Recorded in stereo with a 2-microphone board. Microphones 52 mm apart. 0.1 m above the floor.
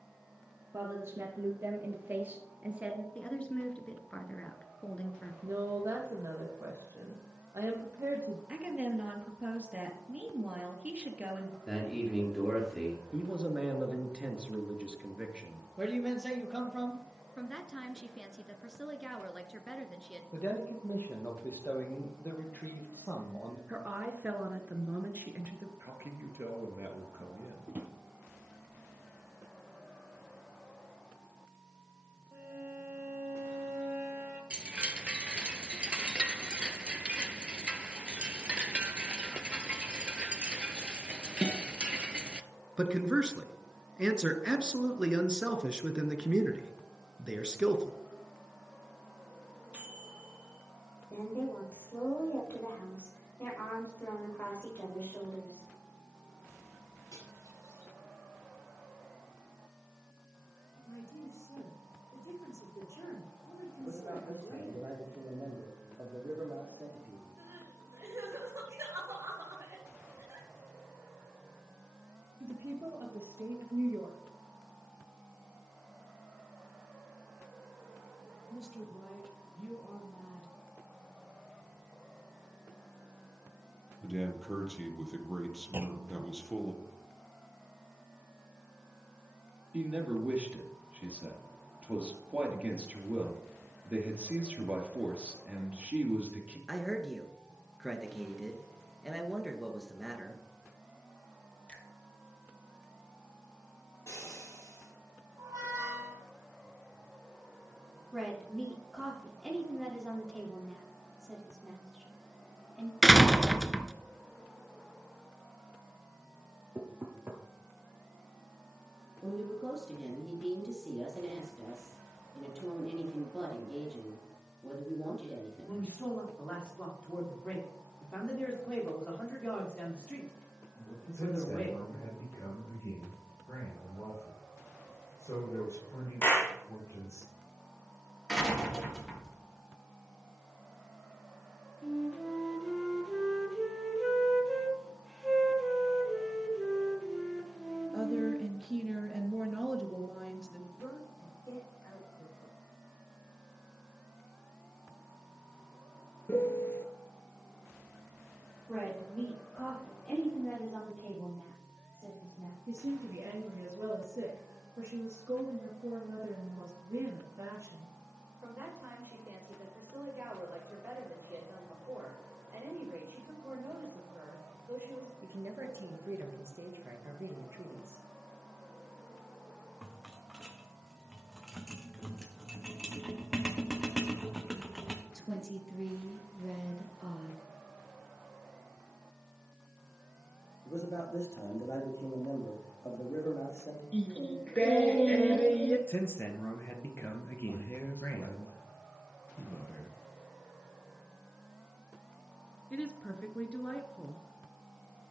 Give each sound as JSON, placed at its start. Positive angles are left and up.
{"t": 0.7, "sound": "a woman speaking", "side_deg": -55, "distance_m": 3.0}
{"t": 3.1, "sound": "a woman speaking", "side_deg": 25, "distance_m": 1.3}
{"t": 5.4, "sound": "a woman speaking", "side_deg": -55, "distance_m": 3.0}
{"t": 8.5, "sound": "a woman speaking", "side_deg": -25, "distance_m": 2.5}
{"t": 11.7, "sound": "a man speaking", "side_deg": 5, "distance_m": 2.5}
{"t": 13.1, "sound": "a man speaking", "side_deg": -20, "distance_m": 1.9}
{"t": 15.8, "sound": "a man speaking", "side_deg": -5, "distance_m": 2.0}
{"t": 17.4, "sound": "a woman speaking", "side_deg": 15, "distance_m": 1.1}
{"t": 20.3, "sound": "a man speaking", "side_deg": 30, "distance_m": 2.5}
{"t": 23.7, "sound": "a woman speaking", "side_deg": -30, "distance_m": 1.4}
{"t": 25.8, "sound": "a man speaking", "side_deg": -45, "distance_m": 2.0}
{"t": 27.7, "sound": "a drawer", "side_deg": -35, "distance_m": 1.4}
{"t": 32.3, "sound": "a violin", "side_deg": -55, "distance_m": 4.0}
{"t": 34.5, "sound": "a chime", "side_deg": -20, "distance_m": 0.6}
{"t": 41.4, "sound": "a guitar", "side_deg": 10, "distance_m": 1.6}
{"t": 42.8, "sound": "a man speaking", "side_deg": -15, "distance_m": 1.1}
{"t": 49.7, "sound": "a microwave", "side_deg": -25, "distance_m": 3.0}
{"t": 51.1, "sound": "a woman speaking", "side_deg": 35, "distance_m": 6.0}
{"t": 57.1, "sound": "cutlery clinking", "side_deg": 75, "distance_m": 6.5}
{"t": 60.8, "sound": "a woman speaking", "side_deg": 70, "distance_m": 6.0}
{"t": 63.8, "sound": "a man speaking", "side_deg": -40, "distance_m": 4.5}
{"t": 67.4, "sound": "crying", "side_deg": -60, "distance_m": 3.5}
{"t": 72.4, "sound": "a woman speaking", "side_deg": -50, "distance_m": 2.0}
{"t": 78.5, "sound": "a woman speaking", "side_deg": 0, "distance_m": 3.0}
{"t": 84.0, "sound": "a man speaking", "side_deg": 5, "distance_m": 2.0}
{"t": 85.7, "sound": "a clunk", "side_deg": -40, "distance_m": 0.7}
{"t": 89.7, "sound": "a man speaking", "side_deg": -25, "distance_m": 2.5}
{"t": 96.7, "sound": "a man speaking", "side_deg": 0, "distance_m": 1.7}
{"t": 101.7, "sound": "a finger snap", "side_deg": 25, "distance_m": 2.0}
{"t": 104.1, "sound": "frying", "side_deg": 80, "distance_m": 6.0}
{"t": 105.4, "sound": "a squeak", "side_deg": -70, "distance_m": 1.7}
{"t": 108.1, "sound": "a woman speaking", "side_deg": 0, "distance_m": 5.5}
{"t": 113.0, "sound": "a door slam", "side_deg": 5, "distance_m": 0.8}
{"t": 116.8, "sound": "knocking", "side_deg": -35, "distance_m": 1.4}
{"t": 119.2, "sound": "a woman speaking", "side_deg": 5, "distance_m": 3.0}
{"t": 125.7, "sound": "a man speaking", "side_deg": 25, "distance_m": 5.5}
{"t": 131.1, "sound": "a man speaking", "side_deg": 60, "distance_m": 6.5}
{"t": 136.2, "sound": "a clap", "side_deg": 40, "distance_m": 5.5}
{"t": 138.3, "sound": "a door slam", "side_deg": 15, "distance_m": 4.5}
{"t": 141.8, "sound": "a flute", "side_deg": 5, "distance_m": 1.9}
{"t": 147.9, "sound": "a woman speaking", "side_deg": 5, "distance_m": 2.0}
{"t": 150.7, "sound": "a woman speaking", "side_deg": 55, "distance_m": 6.0}
{"t": 156.3, "sound": "a piano", "side_deg": 40, "distance_m": 0.6}
{"t": 158.7, "sound": "a woman speaking", "side_deg": 20, "distance_m": 6.5}
{"t": 162.7, "sound": "a woman speaking", "side_deg": -55, "distance_m": 2.5}
{"t": 168.4, "sound": "a woman speaking", "side_deg": -40, "distance_m": 5.5}
{"t": 175.2, "sound": "a man speaking", "side_deg": -50, "distance_m": 2.0}
{"t": 179.8, "sound": "a rattle", "side_deg": -5, "distance_m": 1.6}
{"t": 185.1, "sound": "a woman speaking", "side_deg": -5, "distance_m": 1.6}
{"t": 190.7, "sound": "a man speaking", "side_deg": 60, "distance_m": 3.0}
{"t": 193.9, "sound": "singing", "side_deg": 25, "distance_m": 1.8}
{"t": 195.9, "sound": "a man speaking", "side_deg": 45, "distance_m": 1.9}
{"t": 197.5, "sound": "a man speaking", "side_deg": 45, "distance_m": 1.9}
{"t": 202.7, "sound": "a woman speaking", "side_deg": 25, "distance_m": 1.2}